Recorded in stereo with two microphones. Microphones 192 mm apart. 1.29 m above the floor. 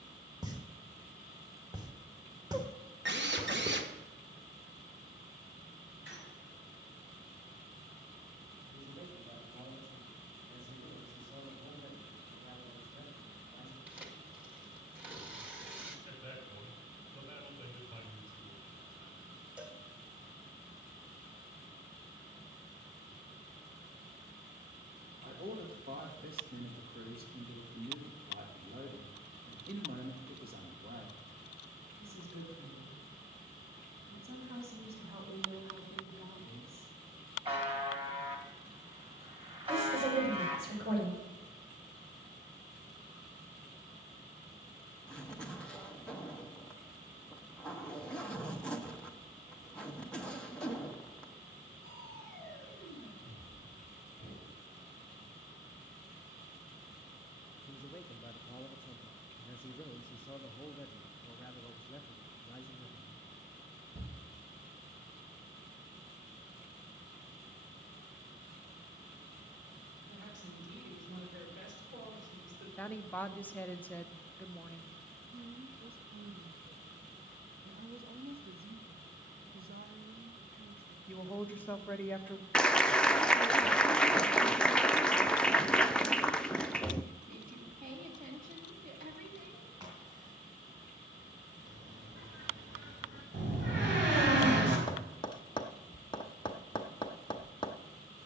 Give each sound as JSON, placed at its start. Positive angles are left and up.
{"t": 0.4, "sound": "a pop", "side_deg": -20, "distance_m": 1.5}
{"t": 3.0, "sound": "a drill", "side_deg": -70, "distance_m": 1.2}
{"t": 6.0, "sound": "a squeak", "side_deg": -70, "distance_m": 3.5}
{"t": 8.7, "sound": "a man speaking", "side_deg": -60, "distance_m": 5.0}
{"t": 13.9, "sound": "tearing paper", "side_deg": -10, "distance_m": 1.7}
{"t": 16.1, "sound": "a man speaking", "side_deg": -30, "distance_m": 3.5}
{"t": 19.6, "sound": "a cowbell", "side_deg": -5, "distance_m": 0.8}
{"t": 25.2, "sound": "a man speaking", "side_deg": -50, "distance_m": 2.5}
{"t": 32.0, "sound": "a woman speaking", "side_deg": -30, "distance_m": 3.0}
{"t": 37.5, "sound": "a buzzer", "side_deg": -30, "distance_m": 2.0}
{"t": 39.7, "sound": "a woman speaking", "side_deg": -60, "distance_m": 5.5}
{"t": 45.1, "sound": "a zipper", "side_deg": 5, "distance_m": 1.1}
{"t": 51.8, "sound": "crushing", "side_deg": -50, "distance_m": 6.0}
{"t": 57.7, "sound": "a man speaking", "side_deg": 10, "distance_m": 0.6}
{"t": 64.0, "sound": "a shout", "side_deg": -75, "distance_m": 1.9}
{"t": 70.1, "sound": "a woman speaking", "side_deg": -80, "distance_m": 4.0}
{"t": 72.8, "sound": "a woman speaking", "side_deg": 10, "distance_m": 0.7}
{"t": 75.3, "sound": "a woman speaking", "side_deg": -50, "distance_m": 0.7}
{"t": 81.1, "sound": "a woman speaking", "side_deg": 10, "distance_m": 1.0}
{"t": 82.5, "sound": "a clap", "side_deg": 5, "distance_m": 0.5}
{"t": 87.3, "sound": "a woman speaking", "side_deg": -45, "distance_m": 2.0}
{"t": 89.8, "sound": "a crack", "side_deg": -20, "distance_m": 3.0}
{"t": 91.6, "sound": "a bird", "side_deg": -75, "distance_m": 2.5}
{"t": 93.3, "sound": "a door slam", "side_deg": -75, "distance_m": 3.5}
{"t": 94.9, "sound": "tapping", "side_deg": 25, "distance_m": 0.8}